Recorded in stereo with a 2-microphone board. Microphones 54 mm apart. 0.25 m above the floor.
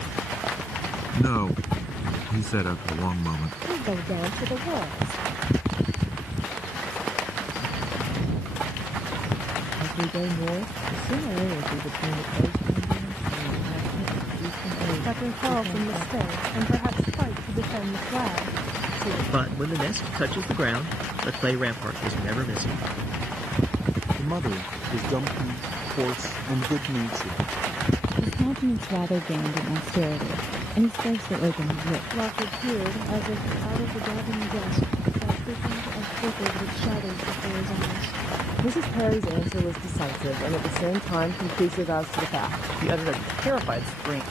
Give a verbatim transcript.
No, he said after a long moment. We'll go down to the walls. As we go north, the similarity between the coast that can fall from the snow and perhaps fight to defend the flag. But when the nest touches the ground, the clay rampart is never missing. The mother is dumpy, coarse, and good-natured. His countenance rather gained in austerity, and his face that opened his lips. Lockwood peered, as if out of the gathering dusk, that thickened and flickered with shadows before his eyes. Missus Perry's answer was decisive, and at the same time conclusive as to the fact. He uttered a terrified scream.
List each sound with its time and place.
1.1 s a man speaking: 60° left (ahead or behind)
3.7 s a woman speaking: 75° right (ahead or behind)
9.8 s a woman speaking: 50° left (ahead or behind)
15.1 s a woman speaking: 30° right (ahead or behind)
19.3 s a man speaking: 25° right (ahead or behind)
24.2 s a man speaking: 65° right (ahead or behind)
28.2 s a woman speaking: 5° left (ahead or behind)
32.1 s a woman speaking: 10° left (ahead or behind)
38.6 s a woman speaking: 80° left
42.8 s a man speaking: 30° right (ahead or behind)